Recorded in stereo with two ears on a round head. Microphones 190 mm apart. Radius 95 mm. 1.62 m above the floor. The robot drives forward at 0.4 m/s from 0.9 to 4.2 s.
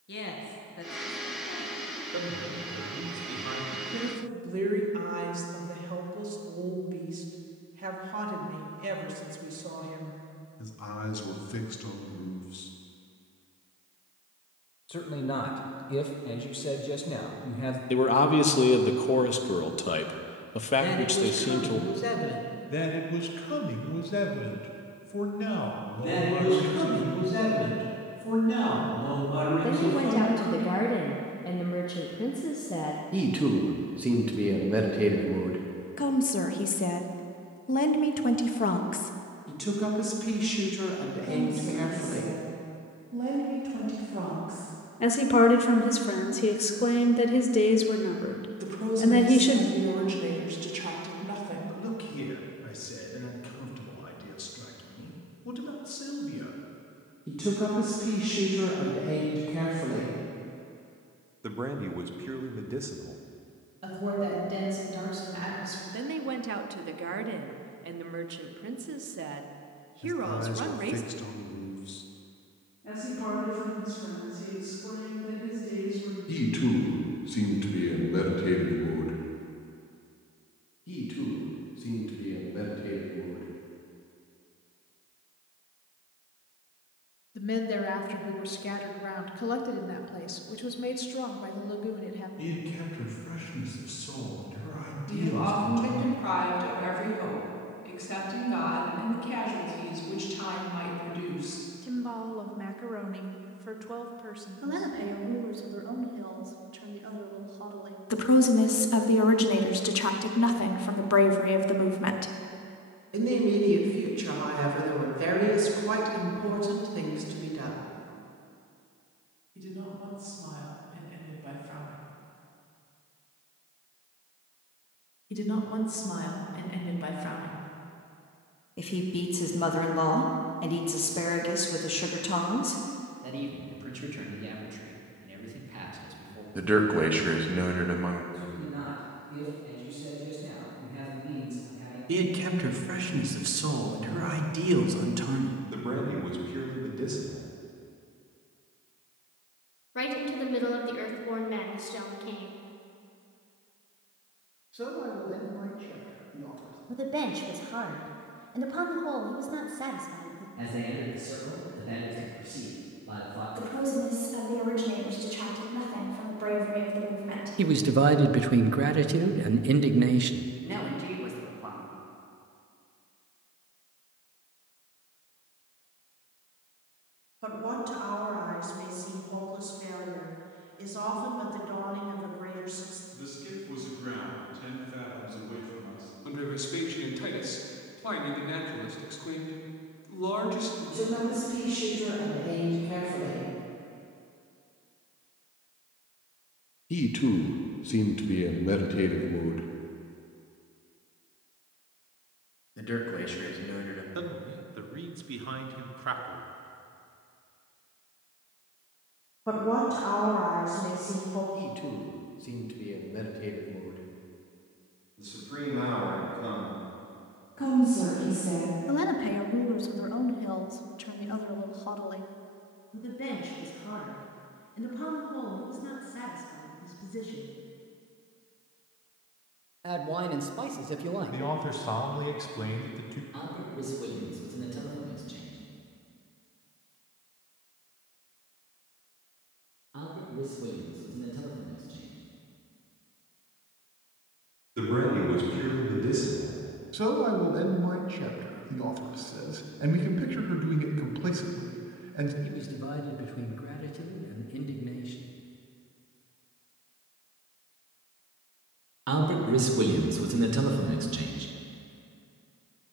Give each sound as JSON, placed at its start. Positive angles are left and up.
{"t": 0.1, "sound": "a woman speaking", "side_deg": 55, "distance_m": 1.1}
{"t": 2.1, "sound": "a man speaking", "side_deg": -70, "distance_m": 2.0}
{"t": 3.7, "sound": "a woman speaking", "side_deg": -45, "distance_m": 1.2}
{"t": 10.6, "sound": "a man speaking", "side_deg": 80, "distance_m": 0.9}
{"t": 14.9, "sound": "a man speaking", "side_deg": 25, "distance_m": 0.6}
{"t": 17.9, "sound": "a man speaking", "side_deg": 35, "distance_m": 0.5}
{"t": 20.8, "sound": "a man speaking", "side_deg": 50, "distance_m": 0.9}
{"t": 22.7, "sound": "a man speaking", "side_deg": 45, "distance_m": 1.0}
{"t": 26.0, "sound": "a man speaking", "side_deg": 30, "distance_m": 3.5}
{"t": 29.6, "sound": "a woman speaking", "side_deg": 20, "distance_m": 0.6}
{"t": 33.1, "sound": "a man speaking", "side_deg": -5, "distance_m": 0.8}
{"t": 36.0, "sound": "a woman speaking", "side_deg": 40, "distance_m": 0.6}
{"t": 39.5, "sound": "a woman speaking", "side_deg": 0, "distance_m": 1.8}
{"t": 41.2, "sound": "a woman speaking", "side_deg": -35, "distance_m": 1.4}
{"t": 45.0, "sound": "a woman speaking", "side_deg": 30, "distance_m": 0.6}
{"t": 48.6, "sound": "a woman speaking", "side_deg": -35, "distance_m": 1.6}
{"t": 51.7, "sound": "a man speaking", "side_deg": 65, "distance_m": 1.4}
{"t": 57.3, "sound": "a woman speaking", "side_deg": 5, "distance_m": 1.2}
{"t": 61.4, "sound": "a man speaking", "side_deg": -10, "distance_m": 0.7}
{"t": 63.8, "sound": "a woman speaking", "side_deg": -30, "distance_m": 2.0}
{"t": 65.9, "sound": "a woman speaking", "side_deg": -60, "distance_m": 0.7}
{"t": 70.0, "sound": "a man speaking", "side_deg": 55, "distance_m": 0.7}
{"t": 72.8, "sound": "a woman speaking", "side_deg": 35, "distance_m": 3.0}
{"t": 76.3, "sound": "a man speaking", "side_deg": 50, "distance_m": 1.4}
{"t": 80.9, "sound": "a man speaking", "side_deg": 65, "distance_m": 1.5}
{"t": 87.3, "sound": "a woman speaking", "side_deg": 50, "distance_m": 0.7}
{"t": 92.4, "sound": "a man speaking", "side_deg": 30, "distance_m": 1.9}
{"t": 95.1, "sound": "a woman speaking", "side_deg": 50, "distance_m": 3.0}
{"t": 101.8, "sound": "a woman speaking", "side_deg": 0, "distance_m": 1.0}
{"t": 104.6, "sound": "a woman speaking", "side_deg": -65, "distance_m": 1.2}
{"t": 108.1, "sound": "a woman speaking", "side_deg": 70, "distance_m": 0.7}
{"t": 113.1, "sound": "a woman speaking", "side_deg": -65, "distance_m": 2.0}
{"t": 119.5, "sound": "a woman speaking", "side_deg": -35, "distance_m": 3.0}
{"t": 125.3, "sound": "a woman speaking", "side_deg": 50, "distance_m": 1.5}
{"t": 128.8, "sound": "a woman speaking", "side_deg": 30, "distance_m": 0.7}
{"t": 133.2, "sound": "a man speaking", "side_deg": -35, "distance_m": 1.3}
{"t": 136.6, "sound": "a man speaking", "side_deg": -10, "distance_m": 0.8}
{"t": 138.3, "sound": "a man speaking", "side_deg": -50, "distance_m": 3.0}
{"t": 142.1, "sound": "a man speaking", "side_deg": -65, "distance_m": 1.0}
{"t": 145.7, "sound": "a man speaking", "side_deg": -20, "distance_m": 1.6}
{"t": 149.9, "sound": "a woman speaking", "side_deg": 60, "distance_m": 1.1}
{"t": 154.7, "sound": "a man speaking", "side_deg": -5, "distance_m": 2.5}
{"t": 156.9, "sound": "a woman speaking", "side_deg": -20, "distance_m": 0.6}
{"t": 160.6, "sound": "a man speaking", "side_deg": -85, "distance_m": 2.5}
{"t": 163.6, "sound": "a woman speaking", "side_deg": -45, "distance_m": 2.5}
{"t": 167.6, "sound": "a man speaking", "side_deg": -55, "distance_m": 0.5}
{"t": 170.6, "sound": "a woman speaking", "side_deg": -15, "distance_m": 1.6}
{"t": 177.4, "sound": "a woman speaking", "side_deg": -45, "distance_m": 1.9}
{"t": 183.1, "sound": "a man speaking", "side_deg": -45, "distance_m": 3.5}
{"t": 186.2, "sound": "a man speaking", "side_deg": 85, "distance_m": 1.3}
{"t": 190.8, "sound": "a woman speaking", "side_deg": 5, "distance_m": 3.5}
{"t": 196.9, "sound": "a man speaking", "side_deg": 35, "distance_m": 0.5}
{"t": 202.8, "sound": "a man speaking", "side_deg": 60, "distance_m": 1.4}
{"t": 204.2, "sound": "a man speaking", "side_deg": -65, "distance_m": 0.8}
{"t": 209.5, "sound": "a woman speaking", "side_deg": 15, "distance_m": 1.1}
{"t": 211.5, "sound": "a man speaking", "side_deg": 40, "distance_m": 1.2}
{"t": 215.2, "sound": "a man speaking", "side_deg": -35, "distance_m": 3.5}
{"t": 217.6, "sound": "a woman speaking", "side_deg": 40, "distance_m": 2.5}
{"t": 218.9, "sound": "a woman speaking", "side_deg": 80, "distance_m": 0.7}
{"t": 222.9, "sound": "a woman speaking", "side_deg": 50, "distance_m": 1.9}
{"t": 229.8, "sound": "a man speaking", "side_deg": -25, "distance_m": 0.6}
{"t": 231.3, "sound": "a man speaking", "side_deg": 15, "distance_m": 0.8}
{"t": 233.3, "sound": "a man speaking", "side_deg": 0, "distance_m": 4.0}
{"t": 239.9, "sound": "a man speaking", "side_deg": -70, "distance_m": 1.3}
{"t": 244.8, "sound": "a man speaking", "side_deg": -40, "distance_m": 3.5}
{"t": 246.9, "sound": "a man speaking", "side_deg": -85, "distance_m": 1.2}
{"t": 252.4, "sound": "a man speaking", "side_deg": 65, "distance_m": 0.9}
{"t": 259.1, "sound": "a man speaking", "side_deg": -70, "distance_m": 1.3}